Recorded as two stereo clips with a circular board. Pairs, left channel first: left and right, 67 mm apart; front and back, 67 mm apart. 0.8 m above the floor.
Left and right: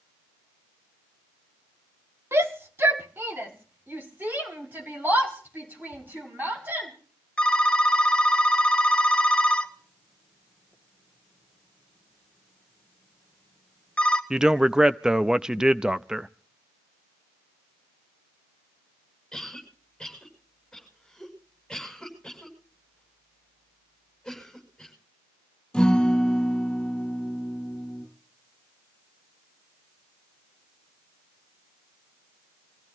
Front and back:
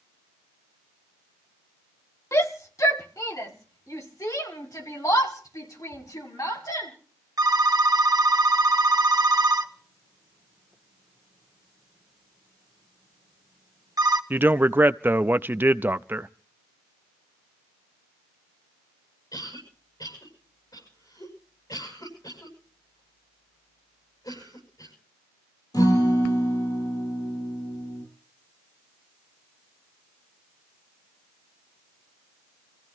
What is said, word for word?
Mister Penis, you seem to be lost between two mountains. You don't regret, though, what you did, Doctor.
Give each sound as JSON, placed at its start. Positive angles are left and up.
{"t": 2.3, "sound": "a shout", "azimuth_deg": -45, "distance_m": 1.7}
{"t": 7.4, "sound": "a phone ringing", "azimuth_deg": 165, "distance_m": 1.2}
{"t": 14.3, "sound": "a man speaking", "azimuth_deg": -160, "distance_m": 0.5}
{"t": 19.3, "sound": "a cough", "azimuth_deg": 0, "distance_m": 8.0}
{"t": 25.7, "sound": "a guitar", "azimuth_deg": 10, "distance_m": 8.0}